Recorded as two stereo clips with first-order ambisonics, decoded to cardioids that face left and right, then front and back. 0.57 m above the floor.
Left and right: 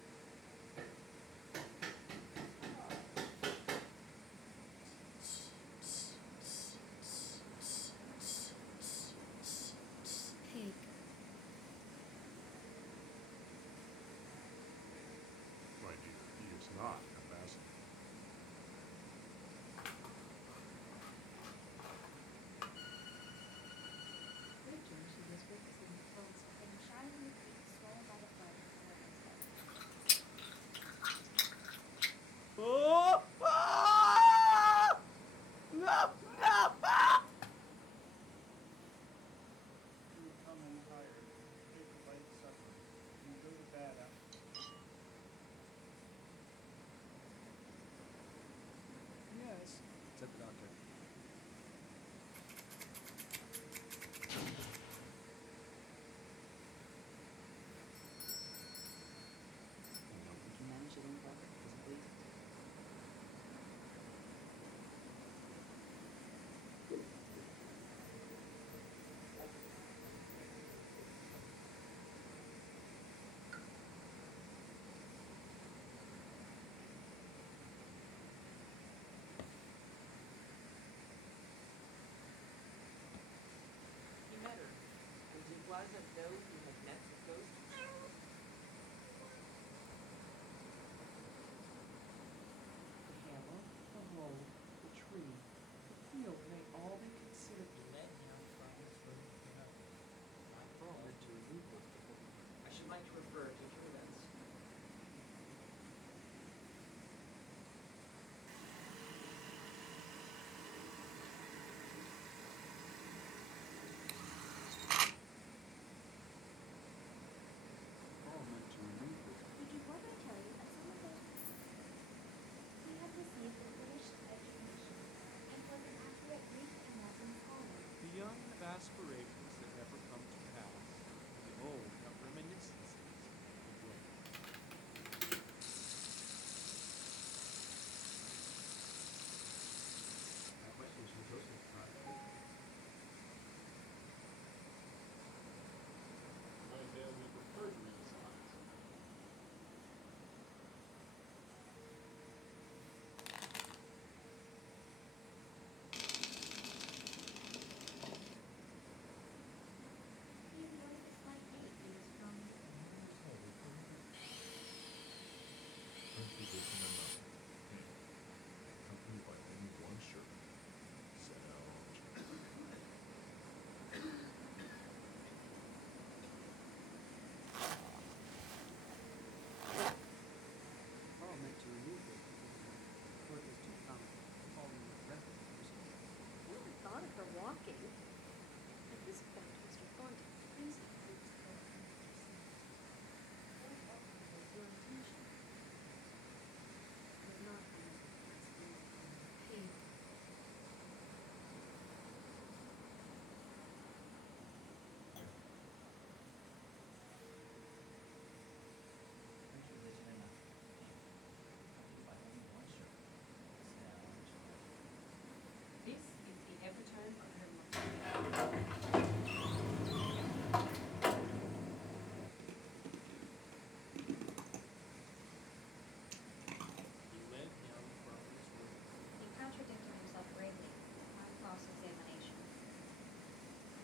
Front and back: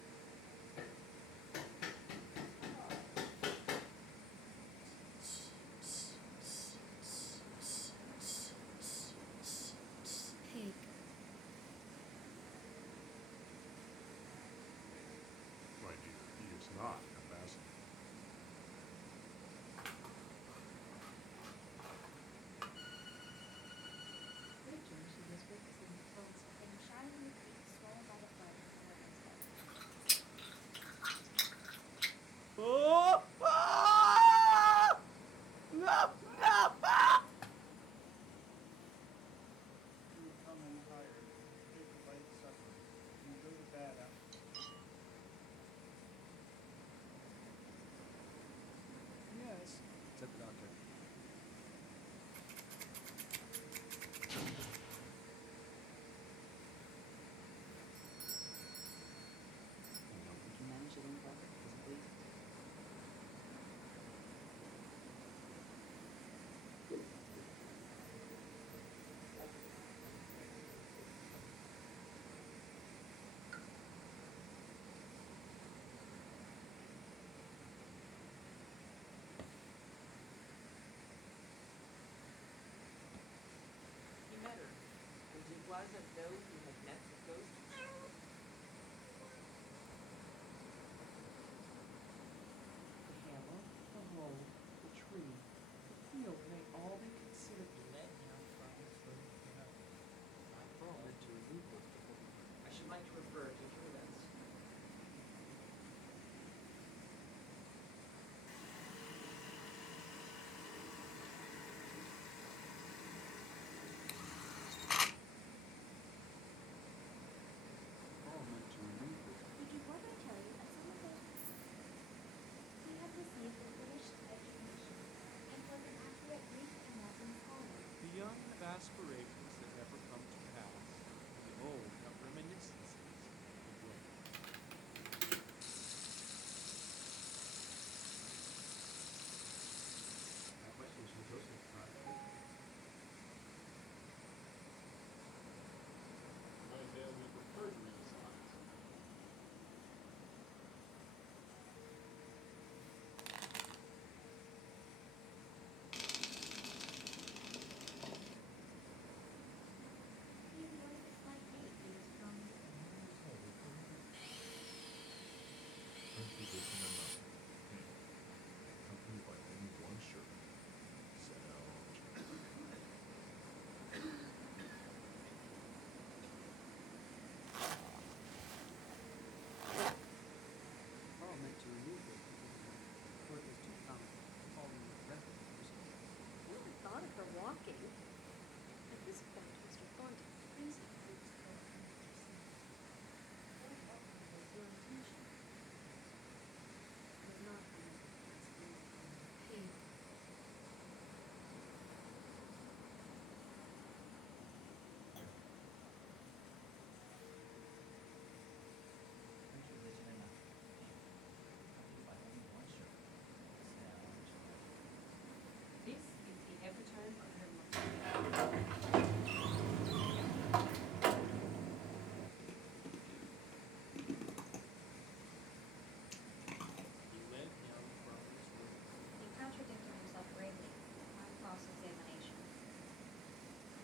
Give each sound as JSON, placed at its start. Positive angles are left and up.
{"t": 0.8, "sound": "hammering", "azimuth_deg": -35, "distance_m": 1.1}
{"t": 4.8, "sound": "a hiss", "azimuth_deg": 100, "distance_m": 2.5}
{"t": 10.4, "sound": "a woman speaking", "azimuth_deg": 100, "distance_m": 0.6}
{"t": 15.8, "sound": "a man speaking", "azimuth_deg": -90, "distance_m": 1.0}
{"t": 19.8, "sound": "scissors", "azimuth_deg": 100, "distance_m": 1.7}
{"t": 22.8, "sound": "a violin", "azimuth_deg": 70, "distance_m": 5.5}
{"t": 24.6, "sound": "a woman speaking", "azimuth_deg": 100, "distance_m": 5.0}
{"t": 26.6, "sound": "a woman speaking", "azimuth_deg": 25, "distance_m": 1.1}
{"t": 29.4, "sound": "chewing", "azimuth_deg": 85, "distance_m": 4.5}
{"t": 32.6, "sound": "a scream", "azimuth_deg": 155, "distance_m": 0.6}
{"t": 37.3, "sound": "a splash", "azimuth_deg": 75, "distance_m": 1.0}
{"t": 40.1, "sound": "a man speaking", "azimuth_deg": -65, "distance_m": 3.0}
{"t": 44.3, "sound": "cutlery clinking", "azimuth_deg": -135, "distance_m": 0.7}
{"t": 49.3, "sound": "a man speaking", "azimuth_deg": 70, "distance_m": 0.6}
{"t": 52.3, "sound": "scissors", "azimuth_deg": -165, "distance_m": 0.7}
{"t": 54.3, "sound": "an explosion", "azimuth_deg": 80, "distance_m": 3.5}
{"t": 58.0, "sound": "a doorbell", "azimuth_deg": 140, "distance_m": 1.3}
{"t": 60.1, "sound": "a man speaking", "azimuth_deg": -125, "distance_m": 0.9}
{"t": 66.9, "sound": "scissors", "azimuth_deg": 105, "distance_m": 4.5}
{"t": 73.5, "sound": "a pop", "azimuth_deg": -140, "distance_m": 1.4}
{"t": 79.1, "sound": "a drawer", "azimuth_deg": 105, "distance_m": 0.8}
{"t": 84.3, "sound": "a woman speaking", "azimuth_deg": -90, "distance_m": 1.4}
{"t": 87.7, "sound": "a cat meowing", "azimuth_deg": -100, "distance_m": 0.8}
{"t": 89.8, "sound": "tearing paper", "azimuth_deg": 100, "distance_m": 1.2}
{"t": 93.1, "sound": "a woman speaking", "azimuth_deg": -125, "distance_m": 1.3}
{"t": 97.7, "sound": "a man speaking", "azimuth_deg": 115, "distance_m": 2.0}
{"t": 100.8, "sound": "a man speaking", "azimuth_deg": -20, "distance_m": 1.3}
{"t": 102.6, "sound": "a man speaking", "azimuth_deg": 80, "distance_m": 5.0}
{"t": 108.5, "sound": "a running tap", "azimuth_deg": -45, "distance_m": 2.0}
{"t": 114.1, "sound": "a camera shutter", "azimuth_deg": -60, "distance_m": 0.6}
{"t": 118.2, "sound": "a man speaking", "azimuth_deg": 70, "distance_m": 1.2}
{"t": 119.6, "sound": "a woman speaking", "azimuth_deg": 160, "distance_m": 1.1}
{"t": 121.4, "sound": "a dropped coin", "azimuth_deg": 130, "distance_m": 1.7}
{"t": 122.8, "sound": "a woman speaking", "azimuth_deg": -80, "distance_m": 2.0}
{"t": 128.0, "sound": "a man speaking", "azimuth_deg": -175, "distance_m": 0.7}
{"t": 134.2, "sound": "typing on a keyboard", "azimuth_deg": -175, "distance_m": 1.2}
{"t": 135.6, "sound": "frying", "azimuth_deg": 60, "distance_m": 1.5}
{"t": 140.6, "sound": "a man speaking", "azimuth_deg": 120, "distance_m": 4.0}
{"t": 141.9, "sound": "a ringtone", "azimuth_deg": -160, "distance_m": 2.0}
{"t": 146.6, "sound": "a man speaking", "azimuth_deg": -50, "distance_m": 1.9}
{"t": 153.2, "sound": "a pop", "azimuth_deg": 150, "distance_m": 1.0}
{"t": 155.9, "sound": "frying", "azimuth_deg": 65, "distance_m": 1.2}
{"t": 160.5, "sound": "a woman speaking", "azimuth_deg": 65, "distance_m": 4.5}
{"t": 162.7, "sound": "a man speaking", "azimuth_deg": 95, "distance_m": 2.5}
{"t": 164.1, "sound": "a drill", "azimuth_deg": 70, "distance_m": 4.5}
{"t": 166.2, "sound": "a man speaking", "azimuth_deg": 120, "distance_m": 1.4}
{"t": 172.1, "sound": "a cough", "azimuth_deg": 130, "distance_m": 2.5}
{"t": 177.5, "sound": "a zipper", "azimuth_deg": -130, "distance_m": 0.6}
{"t": 181.2, "sound": "a man speaking", "azimuth_deg": -40, "distance_m": 0.9}
{"t": 186.5, "sound": "a woman speaking", "azimuth_deg": 25, "distance_m": 0.9}
{"t": 190.4, "sound": "a woman speaking", "azimuth_deg": -135, "distance_m": 3.0}
{"t": 194.5, "sound": "a woman speaking", "azimuth_deg": 110, "distance_m": 5.5}
{"t": 199.4, "sound": "a woman speaking", "azimuth_deg": 75, "distance_m": 1.8}
{"t": 205.2, "sound": "a clunk", "azimuth_deg": 75, "distance_m": 3.5}
{"t": 209.5, "sound": "a man speaking", "azimuth_deg": -145, "distance_m": 2.5}
{"t": 215.8, "sound": "a woman speaking", "azimuth_deg": 85, "distance_m": 4.0}
{"t": 217.7, "sound": "a sliding door", "azimuth_deg": 165, "distance_m": 0.6}
{"t": 222.4, "sound": "chewing", "azimuth_deg": -75, "distance_m": 2.5}
{"t": 227.1, "sound": "a man speaking", "azimuth_deg": 30, "distance_m": 1.7}
{"t": 229.2, "sound": "a woman speaking", "azimuth_deg": 80, "distance_m": 3.5}